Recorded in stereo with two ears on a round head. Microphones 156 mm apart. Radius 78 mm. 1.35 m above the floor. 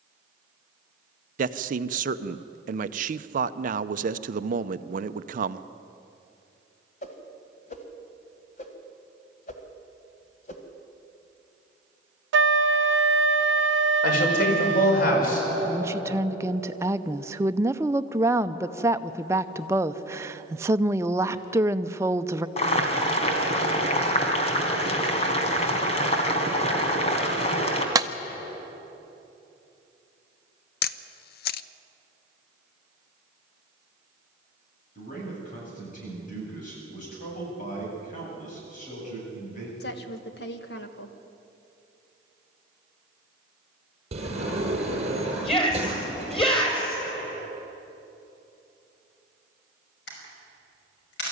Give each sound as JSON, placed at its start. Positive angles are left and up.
{"t": 1.4, "sound": "a man speaking", "side_deg": -50, "distance_m": 0.7}
{"t": 7.0, "sound": "a whoosh", "side_deg": 45, "distance_m": 1.8}
{"t": 12.3, "sound": "a flute", "side_deg": -80, "distance_m": 0.6}
{"t": 14.0, "sound": "a man speaking", "side_deg": 55, "distance_m": 6.0}
{"t": 15.7, "sound": "a woman speaking", "side_deg": -15, "distance_m": 0.6}
{"t": 22.6, "sound": "boiling", "side_deg": 40, "distance_m": 2.5}
{"t": 27.9, "sound": "a clap", "side_deg": -20, "distance_m": 0.7}
{"t": 30.8, "sound": "a camera shutter", "side_deg": 60, "distance_m": 0.5}
{"t": 35.0, "sound": "a man speaking", "side_deg": 50, "distance_m": 8.5}
{"t": 39.8, "sound": "a woman speaking", "side_deg": 65, "distance_m": 1.5}
{"t": 44.1, "sound": "a sliding door", "side_deg": -40, "distance_m": 5.0}
{"t": 45.5, "sound": "a shout", "side_deg": 30, "distance_m": 6.5}
{"t": 50.1, "sound": "a camera shutter", "side_deg": 65, "distance_m": 5.5}